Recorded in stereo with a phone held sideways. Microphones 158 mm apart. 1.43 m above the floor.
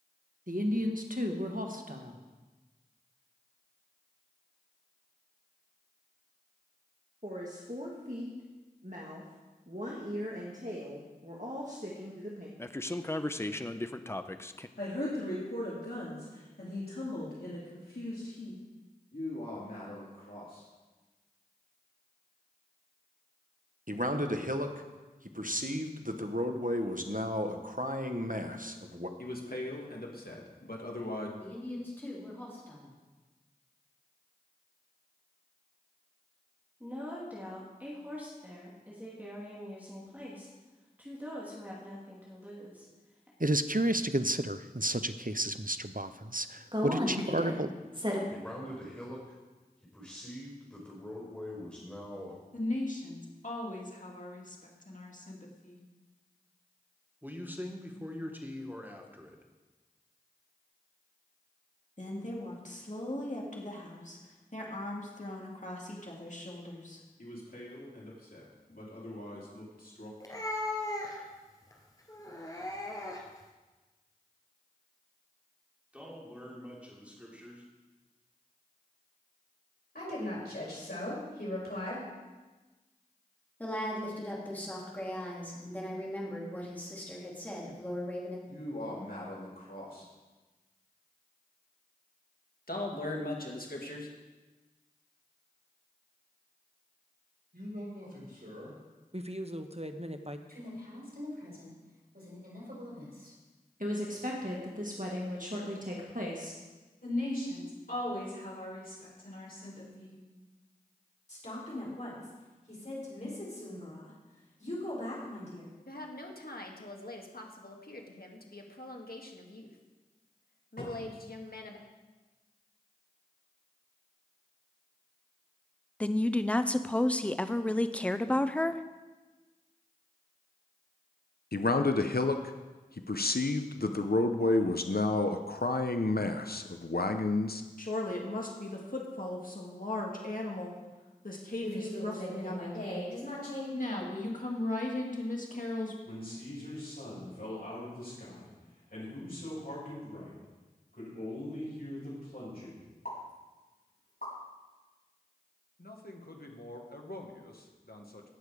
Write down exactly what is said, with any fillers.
The Indians, too, were hostile. For his four feet, mouth, one ear, and tail were all sticking to the paint. After some conversation on different topics, Ken- I heard the report of guns, and he tumbled in a confused heap. You are Mallory Cross. He rounded a hillock. He perceived that the roadway was now a crying mass of what. He was pale and upset, but otherwise. The Indians, too, were hostile. No doubt a horse fair is a very amusing place to those who have nothing to lose. It is curious to consider, in such a case as Mister Boffin's, Go what a cheap Peter, article. Said it. He rounded a hillock. He perceived that the roadway was now. The nations always have our respect and our sympathy. Will you sing before your tea or after it? Then they walked slowly up to the house, their arms thrown across each other's shoulders. He was pale and upset, but otherwise looked strong. Donald learned much of the scriptures. I did not judge so, he replied. The lad lifted up those soft gray eyes, and then I remembered what his sister had said of Lord Raven. You are Madeline Cross. Donald learned much of the scriptures. You know nothing, sir. Refusal to admit it by. Between the past and the present was an ineffable mist. It was expected that this wedding would shortly take place. The nations always have our respect and our sympathy. Stopping at once, he said to Missus Sumera, "You go back, my dear." To have no tie until as late as possible appeared to him to be a prolongation of youth. Middle-aged young men of. Then you do not suppose he ever really cared about her? He rounded a hillock. He perceived that the roadway was now a crying mass of wagons. Surely it must be the footfall of some large animal. This cave is ruffling on my day. Does not change. Now, will you come right into Miss Carroll's? When Caesar's son fell out of the sky, and whoso hearkened right could only hear the plunging. Nothing could be more erroneous than such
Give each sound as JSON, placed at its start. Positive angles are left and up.
{"t": 0.5, "sound": "a woman speaking", "side_deg": -60, "distance_m": 1.3}
{"t": 7.2, "sound": "a woman speaking", "side_deg": -55, "distance_m": 1.5}
{"t": 12.6, "sound": "a man speaking", "side_deg": 15, "distance_m": 0.6}
{"t": 14.8, "sound": "a woman speaking", "side_deg": 85, "distance_m": 2.5}
{"t": 19.1, "sound": "a man speaking", "side_deg": 65, "distance_m": 2.5}
{"t": 23.9, "sound": "a man speaking", "side_deg": -60, "distance_m": 1.0}
{"t": 29.2, "sound": "a man speaking", "side_deg": 75, "distance_m": 2.0}
{"t": 31.4, "sound": "a woman speaking", "side_deg": 15, "distance_m": 3.5}
{"t": 36.8, "sound": "a woman speaking", "side_deg": -10, "distance_m": 2.0}
{"t": 43.4, "sound": "a man speaking", "side_deg": -65, "distance_m": 0.5}
{"t": 46.7, "sound": "a woman speaking", "side_deg": -30, "distance_m": 2.5}
{"t": 48.3, "sound": "a man speaking", "side_deg": 5, "distance_m": 4.5}
{"t": 52.5, "sound": "a woman speaking", "side_deg": 55, "distance_m": 2.0}
{"t": 57.2, "sound": "a man speaking", "side_deg": -10, "distance_m": 1.4}
{"t": 62.0, "sound": "a woman speaking", "side_deg": 50, "distance_m": 2.0}
{"t": 67.2, "sound": "a man speaking", "side_deg": 70, "distance_m": 3.0}
{"t": 70.2, "sound": "a cat meowing", "side_deg": 25, "distance_m": 2.0}
{"t": 75.9, "sound": "a man speaking", "side_deg": -10, "distance_m": 3.0}
{"t": 80.0, "sound": "a woman speaking", "side_deg": 90, "distance_m": 6.0}
{"t": 83.6, "sound": "a woman speaking", "side_deg": 10, "distance_m": 3.0}
{"t": 88.5, "sound": "a man speaking", "side_deg": 80, "distance_m": 5.0}
{"t": 92.7, "sound": "a man speaking", "side_deg": 70, "distance_m": 2.0}
{"t": 97.5, "sound": "a man speaking", "side_deg": -75, "distance_m": 5.0}
{"t": 99.1, "sound": "a woman speaking", "side_deg": -40, "distance_m": 0.8}
{"t": 100.5, "sound": "a woman speaking", "side_deg": -85, "distance_m": 5.5}
{"t": 103.8, "sound": "a woman speaking", "side_deg": -60, "distance_m": 1.6}
{"t": 107.0, "sound": "a woman speaking", "side_deg": 70, "distance_m": 6.0}
{"t": 111.3, "sound": "a woman speaking", "side_deg": 50, "distance_m": 5.0}
{"t": 115.9, "sound": "a woman speaking", "side_deg": 75, "distance_m": 1.6}
{"t": 120.8, "sound": "a cupboard door", "side_deg": 75, "distance_m": 7.0}
{"t": 126.0, "sound": "a woman speaking", "side_deg": 10, "distance_m": 0.5}
{"t": 131.5, "sound": "a man speaking", "side_deg": 85, "distance_m": 0.6}
{"t": 137.8, "sound": "a woman speaking", "side_deg": 65, "distance_m": 1.5}
{"t": 141.6, "sound": "a woman speaking", "side_deg": 85, "distance_m": 6.5}
{"t": 143.7, "sound": "a woman speaking", "side_deg": 55, "distance_m": 2.0}
{"t": 146.1, "sound": "a man speaking", "side_deg": 75, "distance_m": 6.5}
{"t": 153.1, "sound": "a pop", "side_deg": 85, "distance_m": 7.0}
{"t": 155.8, "sound": "a man speaking", "side_deg": 80, "distance_m": 1.6}